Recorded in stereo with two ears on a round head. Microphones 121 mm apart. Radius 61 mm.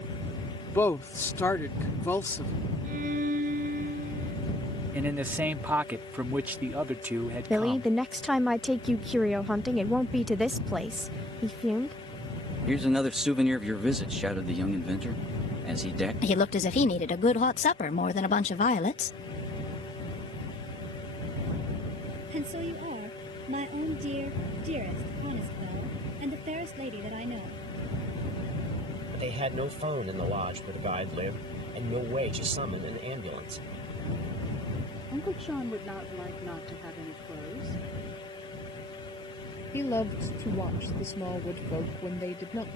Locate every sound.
0.7 s a woman speaking: 15° left (ahead or behind)
2.8 s a violin: 65° right (ahead or behind)
4.9 s a man speaking: 15° right (ahead or behind)
7.5 s a woman speaking: centre (ahead or behind)
12.7 s a man speaking: 5° right (ahead or behind)
16.2 s a woman speaking: 50° left (ahead or behind)
22.3 s a woman speaking: 50° right (ahead or behind)
29.1 s a man speaking: 50° right (ahead or behind)
35.1 s a woman speaking: centre (ahead or behind)
39.7 s a woman speaking: 20° left (ahead or behind)